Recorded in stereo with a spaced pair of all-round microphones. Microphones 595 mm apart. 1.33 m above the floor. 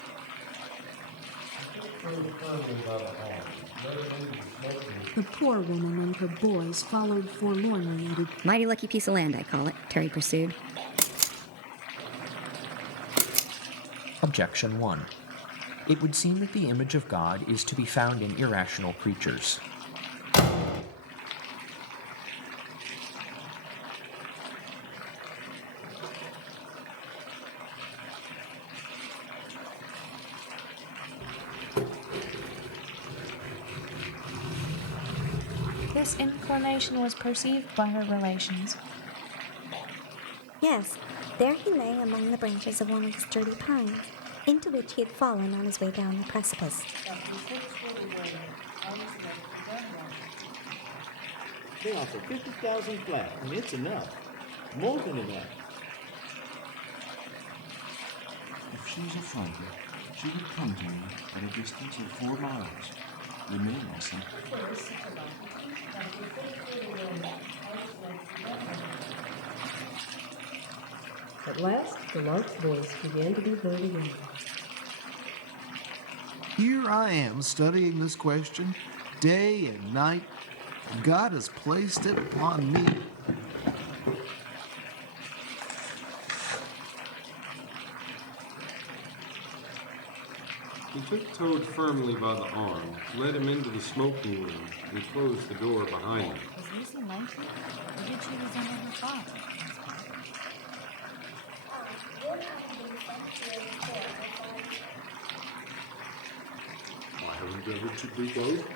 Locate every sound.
1.6 s a man speaking: 60° left (ahead or behind), 8 m
5.2 s a woman speaking: 25° left (ahead or behind), 1.2 m
8.4 s a woman speaking: 20° right (ahead or behind), 0.6 m
11.0 s a camera shutter: 55° right (ahead or behind), 1.9 m
14.2 s a man speaking: 50° left (ahead or behind), 0.8 m
20.3 s a door slam: 60° left (ahead or behind), 1.8 m
31.2 s cutlery clinking: 25° right (ahead or behind), 3 m
35.9 s a woman speaking: 50° left (ahead or behind), 1.0 m
40.6 s a woman speaking: 75° left (ahead or behind), 0.9 m
47.0 s a woman speaking: 55° right (ahead or behind), 3 m
51.8 s a man speaking: 10° left (ahead or behind), 3 m
58.7 s a man speaking: 40° left (ahead or behind), 1.9 m
64.3 s a woman speaking: 55° left (ahead or behind), 8.5 m
65.9 s a woman speaking: 65° left (ahead or behind), 9 m
71.5 s a woman speaking: 85° left, 1.9 m
76.6 s a man speaking: 40° right (ahead or behind), 0.7 m
82.0 s running footsteps: 70° left (ahead or behind), 4 m; by 84.2 s 35° left (ahead or behind), 3.5 m
85.6 s tearing paper: 40° right (ahead or behind), 7 m
90.9 s a man speaking: 30° left (ahead or behind), 3 m
96.6 s a woman speaking: 45° left (ahead or behind), 1.9 m
101.7 s a woman speaking: 80° left, 8.5 m
103.8 s tapping: 35° left (ahead or behind), 6 m
107.2 s a man speaking: 20° left (ahead or behind), 3 m